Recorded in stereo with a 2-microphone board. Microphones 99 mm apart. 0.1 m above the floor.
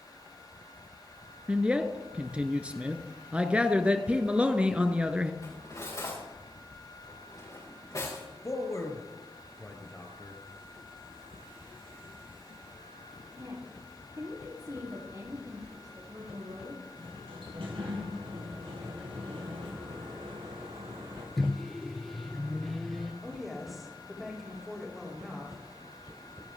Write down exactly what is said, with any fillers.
And yet, continued Smith, I gather that Pete Maloney, on the other hand... Forward, cried the doctor. Now, can you conceive of anything with the word? Oh yes, the bank can afford it well enough.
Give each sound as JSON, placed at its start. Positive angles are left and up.
{"t": 1.5, "sound": "a man speaking", "side_deg": -10, "distance_m": 1.1}
{"t": 5.4, "sound": "cutlery clinking", "side_deg": 40, "distance_m": 7.0}
{"t": 8.4, "sound": "a man speaking", "side_deg": 30, "distance_m": 2.0}
{"t": 13.4, "sound": "a woman speaking", "side_deg": -40, "distance_m": 6.0}
{"t": 17.0, "sound": "a sliding door", "side_deg": -60, "distance_m": 3.0}
{"t": 21.4, "sound": "a microwave", "side_deg": 0, "distance_m": 1.0}
{"t": 23.2, "sound": "a woman speaking", "side_deg": 0, "distance_m": 5.0}